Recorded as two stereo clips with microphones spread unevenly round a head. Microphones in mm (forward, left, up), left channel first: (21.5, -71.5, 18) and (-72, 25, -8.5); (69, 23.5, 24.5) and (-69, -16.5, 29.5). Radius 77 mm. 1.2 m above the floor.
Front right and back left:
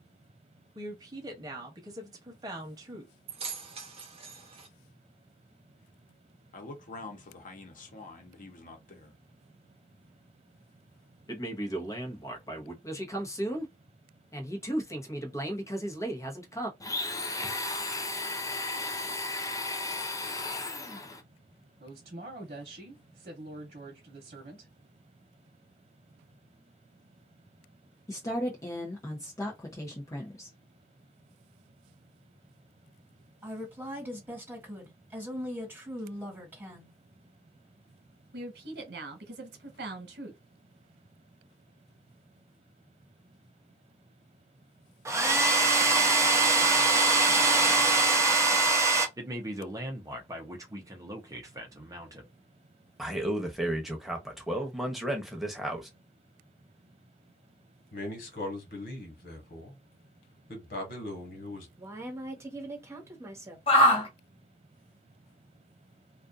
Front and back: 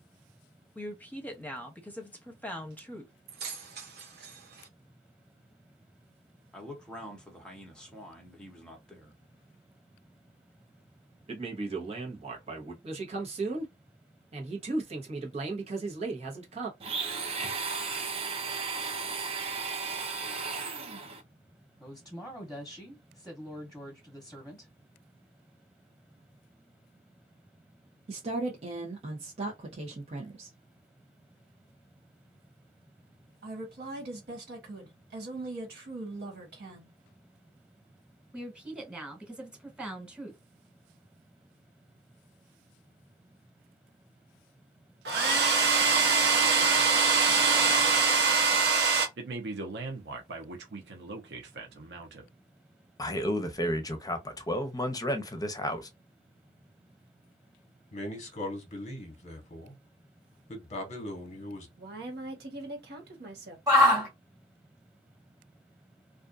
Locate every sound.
0.8 s a woman speaking: 90° left, 0.7 m
3.3 s keys jangling: 175° right, 0.9 m
6.5 s a man speaking: 70° right, 0.9 m
11.3 s a man speaking: 110° right, 1.0 m
12.8 s a man speaking: 115° right, 1.0 m
16.8 s a blender: 115° right, 0.6 m
21.8 s a woman speaking: 105° left, 0.7 m
28.1 s a woman speaking: 115° right, 0.7 m
33.4 s a woman speaking: 155° right, 1.7 m
38.3 s a woman speaking: 115° left, 1.0 m
45.0 s a hair dryer: 150° right, 0.8 m
49.2 s a man speaking: 160° right, 0.7 m
53.0 s a man speaking: 65° left, 0.6 m
57.9 s a man speaking: 15° right, 1.2 m
61.8 s a woman speaking: 155° right, 1.2 m
63.7 s a shout: 95° right, 1.8 m